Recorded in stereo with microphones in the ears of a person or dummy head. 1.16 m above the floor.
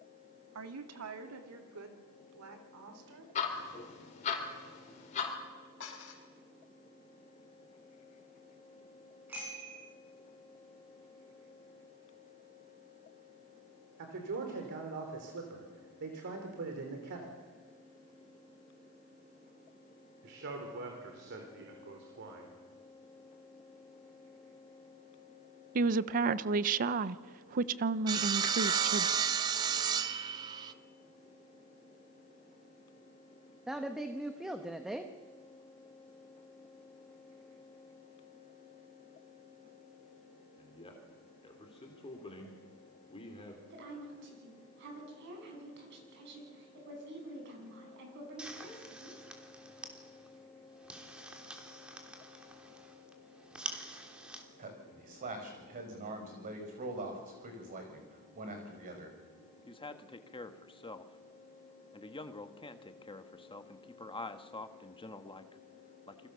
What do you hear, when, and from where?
0.6 s a woman speaking: 80° right, 2.5 m; by 3.2 s 75° right (ahead or behind), 5 m
3.4 s ticking: 35° left (ahead or behind), 4.5 m
5.8 s dishes clattering: 80° left, 4 m
9.3 s a bicycle bell: 5° right (ahead or behind), 8.5 m
14.0 s a man speaking: 60° right (ahead or behind), 3.5 m
20.2 s a man speaking: 60° right (ahead or behind), 4 m
25.8 s a woman speaking: 45° right (ahead or behind), 1.0 m
28.1 s sawing: 25° right (ahead or behind), 1.3 m
33.7 s a woman speaking: 5° right (ahead or behind), 1.1 m
40.6 s a man speaking: 25° left (ahead or behind), 3.5 m
43.7 s a woman speaking: 60° right (ahead or behind), 8.5 m
48.4 s frying: 5° right (ahead or behind), 3 m
54.6 s a man speaking: 40° right (ahead or behind), 6 m
59.7 s a man speaking: 25° left (ahead or behind), 1.4 m